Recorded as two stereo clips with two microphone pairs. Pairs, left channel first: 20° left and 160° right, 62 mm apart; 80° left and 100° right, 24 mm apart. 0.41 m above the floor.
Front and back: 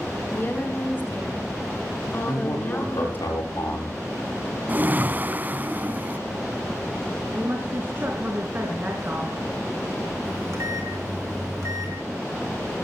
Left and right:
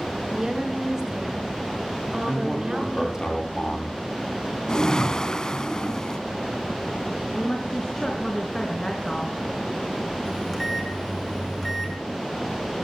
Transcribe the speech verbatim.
The other name is Fertile Pond. You must be struck with a feather, that's all.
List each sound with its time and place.
0.3 s a woman speaking: 35° right, 6.5 m
2.3 s a man speaking: 20° left, 9.5 m
4.7 s a whoosh: 140° left, 1.5 m
7.3 s a woman speaking: 145° left, 4 m
10.2 s a microwave: 160° left, 4 m